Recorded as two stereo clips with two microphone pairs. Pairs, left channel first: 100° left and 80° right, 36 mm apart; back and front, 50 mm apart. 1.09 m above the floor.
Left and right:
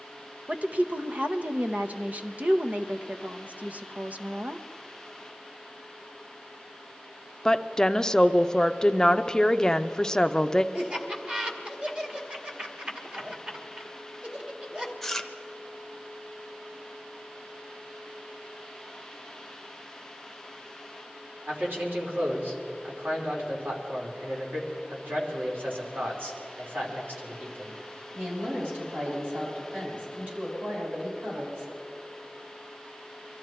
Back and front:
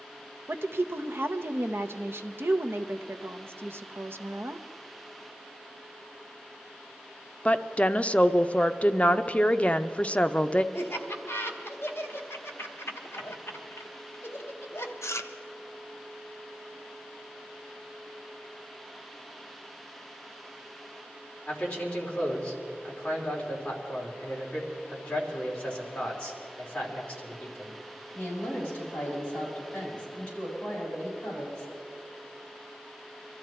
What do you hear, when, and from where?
0.5 s a woman speaking: 35° right, 0.8 m
7.5 s a woman speaking: 150° left, 0.5 m
10.7 s laughter: 140° right, 2 m
15.0 s chewing: straight behind, 0.8 m
21.5 s a man speaking: 115° right, 3.5 m
28.1 s a woman speaking: 115° right, 6.5 m